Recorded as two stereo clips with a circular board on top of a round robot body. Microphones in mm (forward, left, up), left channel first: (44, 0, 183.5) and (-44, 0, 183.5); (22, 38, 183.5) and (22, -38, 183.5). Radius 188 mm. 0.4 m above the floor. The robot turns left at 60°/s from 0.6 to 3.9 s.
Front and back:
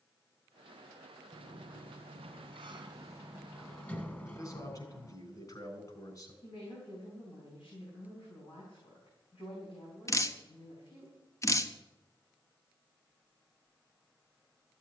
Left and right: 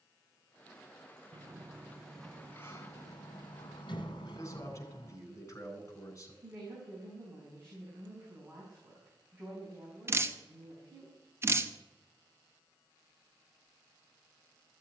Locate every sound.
1.3 s a sliding door: 130° right, 1.6 m; by 5.2 s 75° left, 1.6 m
4.2 s a man speaking: 45° left, 4 m
6.4 s a woman speaking: 25° right, 5.5 m
10.1 s dripping: 45° right, 1.4 m